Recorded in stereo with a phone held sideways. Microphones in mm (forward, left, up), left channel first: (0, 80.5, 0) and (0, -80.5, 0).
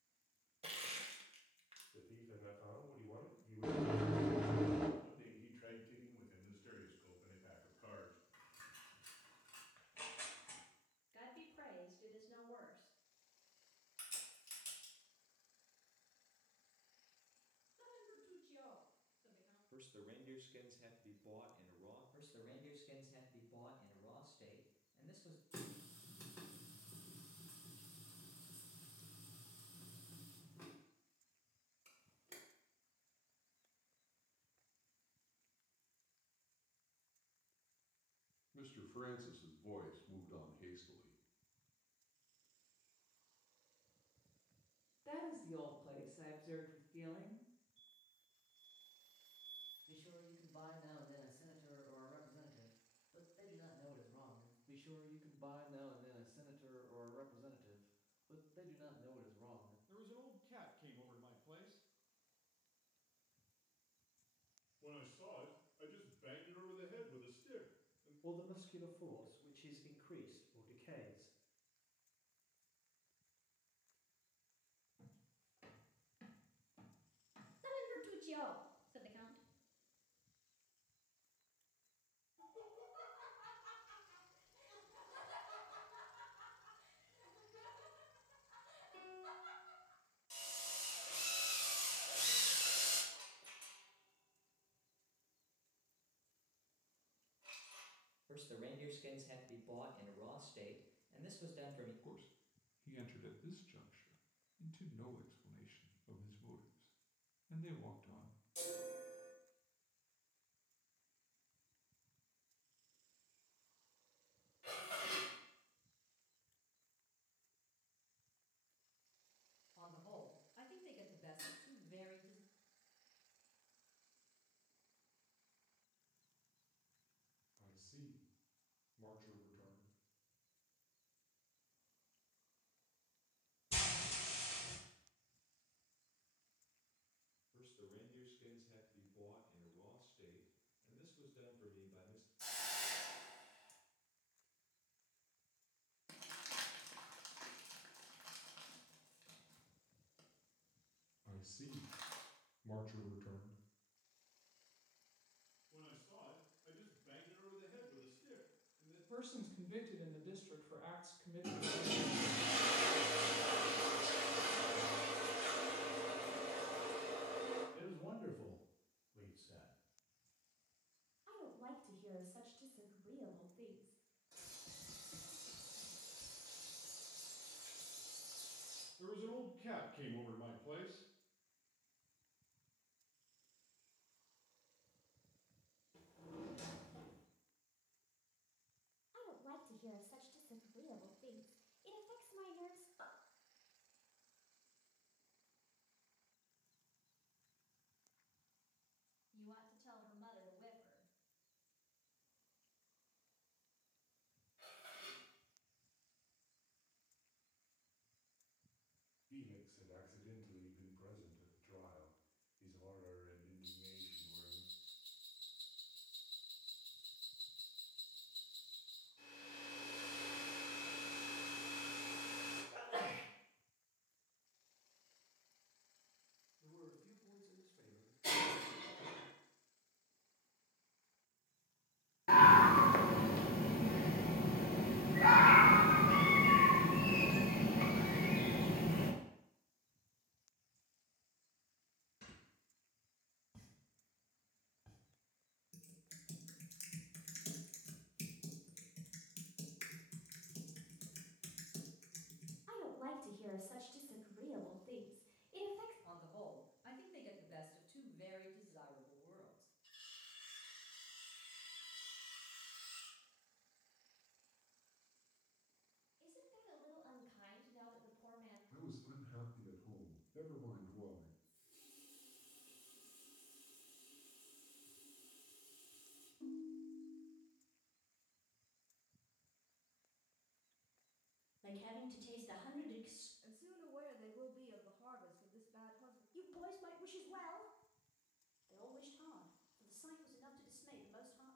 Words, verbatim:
The thief had not found what he wanted. He was one day he tried digging within the stereoscope in a pack of cards. God be praised, it is no worse. First, the reindeer skins have to be bought in a raw. First, the reindeer skins have to be bought in a raw state, and this was. Mister Francis's voice moved on hastily. That is the old place, I observed with feeling. Be sure you can buy now and then a senator or a representative, but they do not know it is wrong. Be sure you can buy now and then a senator or a representative, but they do not know it is wrong. There was an old cat came over to my place. When I saw it, I just banged it over the head with a stick. Or the muscular force, which is increased or decays. Bertuccio, said the Count. First, the reindeer skins had to be bought in a raw state, and this was done from... Of course, he entered at this juncture into no explanation of his motives, and they walked on. On the whole, I think they get the best of two very... I see, Marjorie returned. First, the reindeer skins had to be bought in a raw state, and this was done for me by Mister I see, Marjorie returned. When I saw it, I just banged it over the head with a stick. And the persons convicted in the district for acts committed It was wonderful, Leaf said. I don't like to hear such disagreeable things. There was an old cat came over to my place. To hear such disagreeable things. It affects my nerves. You ought to tell her mother to whip her. Felix had accidentally been present at the trial. His horror and indignation were There were a few points in his favor. I don't like to hear such disagreeable things. It affects... On the whole, I think they get the best of two very desirable worlds. Isn't that a little unkind now that the poor man... I was unhappy at home. Never mind why. Like having to taste a hundred ex- And soon aware they will be of the harvest of this bad husband. You boys might wish as well. They all wished hard, for the sight was enough to dismay the most heart.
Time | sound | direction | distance
0.6 | crushing | 40° right (ahead or behind) | 0.6 m
1.9 | a man speaking | 65° left (ahead or behind) | 1.8 m
3.6 | boiling | 5° right (ahead or behind) | 0.6 m
5.0 | a man speaking | 70° left (ahead or behind) | 1.5 m
8.3 | a dropped coin | 25° left (ahead or behind) | 1.2 m
9.8 | tearing paper | 15° left (ahead or behind) | 0.9 m
11.1 | a woman speaking | 85° left | 1.7 m
14.0 | a crack | 55° left (ahead or behind) | 1.9 m
17.8 | a woman speaking | 80° left | 2.0 m
19.7 | a man speaking | 55° right (ahead or behind) | 0.6 m
22.1 | a man speaking | 80° left | 0.8 m
25.5 | a running tap | 20° left (ahead or behind) | 0.9 m
31.9 | a camera shutter | 45° right (ahead or behind) | 0.9 m
38.5 | a man speaking | 55° left (ahead or behind) | 0.8 m
45.0 | a woman speaking | 25° left (ahead or behind) | 1.0 m
47.8 | an explosion | 35° left (ahead or behind) | 1.1 m
49.9 | a man speaking | 70° left (ahead or behind) | 2 m
54.7 | a man speaking | 25° right (ahead or behind) | 0.7 m
59.9 | a man speaking | 30° right (ahead or behind) | 0.6 m
64.8 | a man speaking | 70° left (ahead or behind) | 2.5 m
68.2 | a man speaking | 70° left (ahead or behind) | 0.9 m
75.0 | footsteps | 35° right (ahead or behind) | 1.4 m
77.6 | a woman speaking | 55° right (ahead or behind) | 0.6 m
82.4 | laughter | 80° left | 1.7 m
88.9 | a piano | 50° left (ahead or behind) | 1.5 m
90.3 | a drill | 45° left (ahead or behind) | 1.2 m
93.1 | a rattle | 30° right (ahead or behind) | 0.9 m
98.3 | a man speaking | 50° right (ahead or behind) | 0.9 m
102.0 | a man speaking | 55° left (ahead or behind) | 0.6 m
108.5 | a chime | 50° left (ahead or behind) | 1.2 m
114.6 | dishes clattering | 80° left | 1.9 m
119.8 | a man speaking | 50° left (ahead or behind) | 0.8 m
121.4 | dishes clattering | 65° left (ahead or behind) | 2 m
127.6 | a man speaking | 65° left (ahead or behind) | 1.3 m
133.7 | frying | 40° left (ahead or behind) | 0.9 m
137.5 | a man speaking | 75° left (ahead or behind) | 2 m
142.4 | a hiss | 5° left (ahead or behind) | 0.8 m
146.1 | crumpling | 15° right (ahead or behind) | 0.7 m
151.2 | a man speaking | 60° left (ahead or behind) | 0.9 m
155.7 | a man speaking | 65° left (ahead or behind) | 1.5 m
159.1 | a woman speaking | 40° right (ahead or behind) | 1.0 m
161.4 | a toilet flushing | 40° right (ahead or behind) | 0.9 m
167.7 | a man speaking | 70° left (ahead or behind) | 2 m
171.3 | a woman speaking | 45° right (ahead or behind) | 1.0 m
174.3 | a bird | 20° right (ahead or behind) | 0.7 m
179.0 | a man speaking | 55° left (ahead or behind) | 1.1 m
185.9 | a drawer | 40° left (ahead or behind) | 0.9 m
189.1 | a woman speaking | 40° left (ahead or behind) | 0.5 m
193.0 | a clap | 85° left | 1.8 m
199.3 | a woman speaking | 75° left (ahead or behind) | 1.3 m
204.6 | dishes clattering | 80° left | 1.6 m
209.3 | a man speaking | 75° left (ahead or behind) | 1.7 m
213.6 | a bell | 85° left | 2 m
219.2 | a hair dryer | 70° left (ahead or behind) | 2 m
222.7 | a sneeze | 40° right (ahead or behind) | 0.8 m
226.6 | a man speaking | 65° left (ahead or behind) | 1.4 m
228.2 | breaking glass | 80° left | 1.7 m
232.3 | a scream | 70° left (ahead or behind) | 0.5 m
242.2 | snoring | 80° left | 2 m
243.5 | a pop | 5° right (ahead or behind) | 1.2 m
245.7 | typing on a keyboard | 40° left (ahead or behind) | 0.5 m
252.7 | a woman speaking | 20° right (ahead or behind) | 0.9 m
256.0 | a man speaking | 80° left | 1.1 m
259.8 | cutlery clinking | 30° left (ahead or behind) | 0.6 m
266.2 | a woman speaking | 55° left (ahead or behind) | 1.5 m
268.7 | a man speaking | 70° left (ahead or behind) | 2.0 m
271.4 | a running tap | 60° left (ahead or behind) | 1.9 m
276.4 | a ringtone | 55° left (ahead or behind) | 1.0 m
281.6 | a woman speaking | 70° left (ahead or behind) | 1.6 m
283.4 | a woman speaking | 55° right (ahead or behind) | 0.5 m
286.3 | a woman speaking | 25° left (ahead or behind) | 1.0 m